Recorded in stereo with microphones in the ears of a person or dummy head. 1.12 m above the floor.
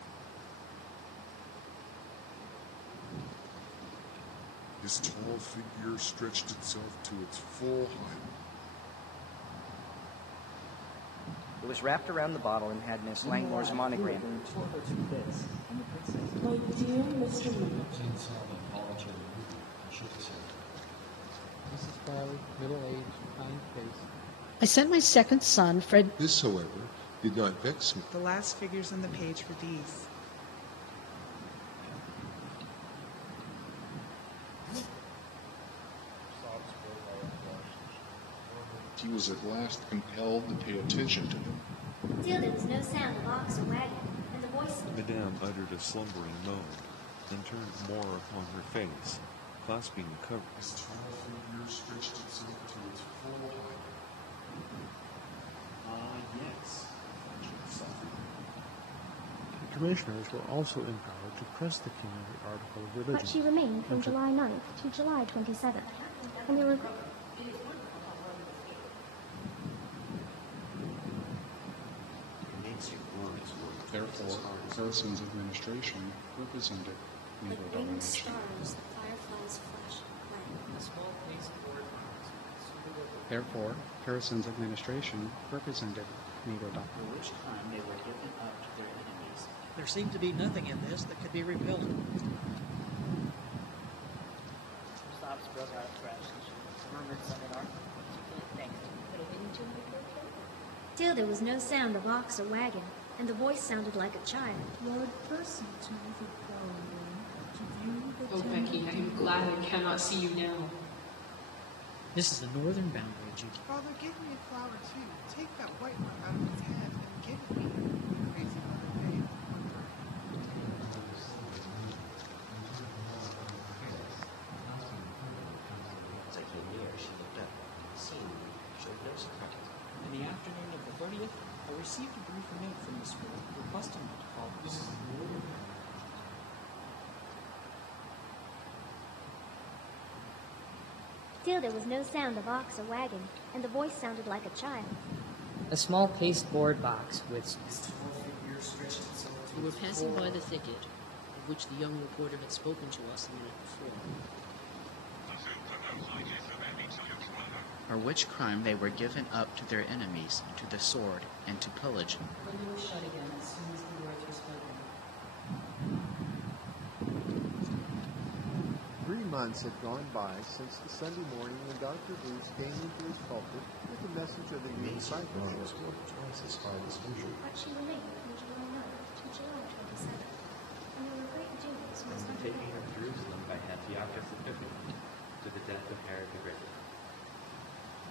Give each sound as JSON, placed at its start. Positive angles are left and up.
{"t": 4.8, "sound": "a man speaking", "side_deg": 50, "distance_m": 0.9}
{"t": 11.6, "sound": "a man speaking", "side_deg": 10, "distance_m": 0.9}
{"t": 13.2, "sound": "a man speaking", "side_deg": 25, "distance_m": 1.9}
{"t": 16.4, "sound": "a woman speaking", "side_deg": -30, "distance_m": 2.5}
{"t": 17.8, "sound": "a man speaking", "side_deg": -35, "distance_m": 8.0}
{"t": 21.7, "sound": "a man speaking", "side_deg": 20, "distance_m": 0.5}
{"t": 24.6, "sound": "a woman speaking", "side_deg": 55, "distance_m": 0.5}
{"t": 26.2, "sound": "a man speaking", "side_deg": -30, "distance_m": 1.1}
{"t": 28.1, "sound": "a woman speaking", "side_deg": 45, "distance_m": 1.0}
{"t": 34.5, "sound": "a zipper", "side_deg": 75, "distance_m": 2.5}
{"t": 36.2, "sound": "a man speaking", "side_deg": -45, "distance_m": 3.5}
{"t": 39.0, "sound": "a man speaking", "side_deg": 35, "distance_m": 1.9}
{"t": 42.2, "sound": "a woman speaking", "side_deg": 60, "distance_m": 4.0}
{"t": 44.9, "sound": "a man speaking", "side_deg": 40, "distance_m": 0.6}
{"t": 50.6, "sound": "a man speaking", "side_deg": 75, "distance_m": 8.5}
{"t": 55.8, "sound": "a man speaking", "side_deg": 35, "distance_m": 2.5}
{"t": 59.6, "sound": "a man speaking", "side_deg": -15, "distance_m": 0.5}
{"t": 63.1, "sound": "a woman speaking", "side_deg": -85, "distance_m": 0.6}
{"t": 65.9, "sound": "a woman speaking", "side_deg": 20, "distance_m": 7.0}
{"t": 72.5, "sound": "a man speaking", "side_deg": 45, "distance_m": 3.0}
{"t": 73.9, "sound": "a man speaking", "side_deg": -45, "distance_m": 2.0}
{"t": 77.5, "sound": "a woman speaking", "side_deg": -55, "distance_m": 2.5}
{"t": 80.7, "sound": "a man speaking", "side_deg": -70, "distance_m": 3.5}
{"t": 83.3, "sound": "a man speaking", "side_deg": 0, "distance_m": 0.6}
{"t": 87.0, "sound": "a man speaking", "side_deg": -40, "distance_m": 3.5}
{"t": 89.8, "sound": "a man speaking", "side_deg": -55, "distance_m": 1.1}
{"t": 95.0, "sound": "a man speaking", "side_deg": 0, "distance_m": 2.5}
{"t": 99.1, "sound": "a woman speaking", "side_deg": 45, "distance_m": 3.5}
{"t": 101.0, "sound": "a woman speaking", "side_deg": -55, "distance_m": 1.4}
{"t": 104.8, "sound": "a woman speaking", "side_deg": -60, "distance_m": 2.5}
{"t": 108.3, "sound": "a woman speaking", "side_deg": 75, "distance_m": 4.0}
{"t": 112.2, "sound": "a man speaking", "side_deg": 40, "distance_m": 1.1}
{"t": 113.7, "sound": "a woman speaking", "side_deg": 85, "distance_m": 1.6}
{"t": 120.4, "sound": "a man speaking", "side_deg": 40, "distance_m": 6.5}
{"t": 126.3, "sound": "a man speaking", "side_deg": 70, "distance_m": 4.5}
{"t": 130.0, "sound": "a man speaking", "side_deg": 30, "distance_m": 1.7}
{"t": 134.6, "sound": "a man speaking", "side_deg": -20, "distance_m": 9.5}
{"t": 141.4, "sound": "a woman speaking", "side_deg": -10, "distance_m": 0.8}
{"t": 145.7, "sound": "a man speaking", "side_deg": -25, "distance_m": 0.7}
{"t": 147.7, "sound": "a man speaking", "side_deg": 60, "distance_m": 7.0}
{"t": 149.6, "sound": "a woman speaking", "side_deg": 50, "distance_m": 0.9}
{"t": 155.3, "sound": "whispering", "side_deg": -25, "distance_m": 0.7}
{"t": 157.9, "sound": "a man speaking", "side_deg": 60, "distance_m": 0.7}
{"t": 162.4, "sound": "a woman speaking", "side_deg": -15, "distance_m": 7.0}
{"t": 169.1, "sound": "a man speaking", "side_deg": -20, "distance_m": 0.9}
{"t": 174.7, "sound": "a man speaking", "side_deg": -45, "distance_m": 6.0}
{"t": 177.4, "sound": "a woman speaking", "side_deg": -60, "distance_m": 6.0}
{"t": 182.1, "sound": "a man speaking", "side_deg": 40, "distance_m": 3.0}